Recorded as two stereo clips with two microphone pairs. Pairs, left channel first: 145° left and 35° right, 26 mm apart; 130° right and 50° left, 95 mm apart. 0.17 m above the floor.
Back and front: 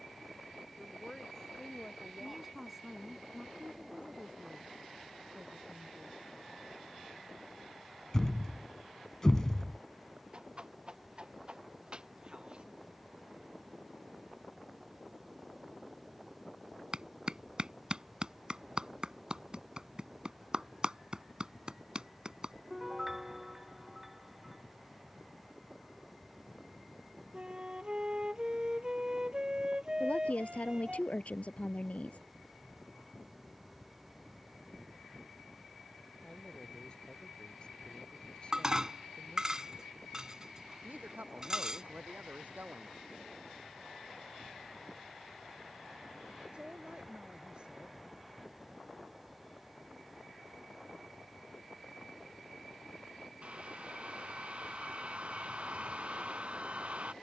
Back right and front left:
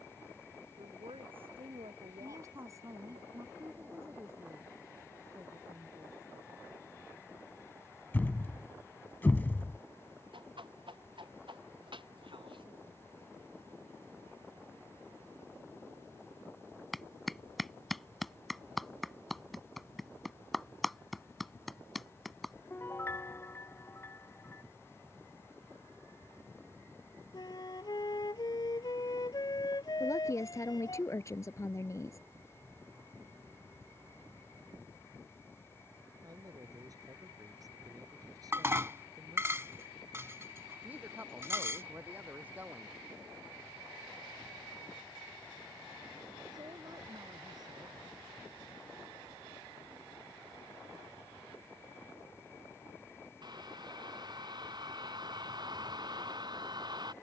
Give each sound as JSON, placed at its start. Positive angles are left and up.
{"t": 0.8, "sound": "a woman speaking", "azimuth_deg": 70}
{"t": 2.2, "sound": "a woman speaking", "azimuth_deg": 45}
{"t": 3.6, "sound": "a woman speaking", "azimuth_deg": -10}
{"t": 8.1, "sound": "a thud", "azimuth_deg": 180}
{"t": 10.3, "sound": "a whoosh", "azimuth_deg": 20}
{"t": 16.9, "sound": "a clap", "azimuth_deg": -40}
{"t": 22.7, "sound": "a piano", "azimuth_deg": -100}
{"t": 27.3, "sound": "a flute", "azimuth_deg": -90}
{"t": 30.0, "sound": "a woman speaking", "azimuth_deg": 175}
{"t": 36.2, "sound": "a man speaking", "azimuth_deg": 95}
{"t": 38.5, "sound": "dishes clattering", "azimuth_deg": 15}
{"t": 40.8, "sound": "a woman speaking", "azimuth_deg": -20}
{"t": 46.5, "sound": "a woman speaking", "azimuth_deg": 15}
{"t": 53.4, "sound": "a hair dryer", "azimuth_deg": 10}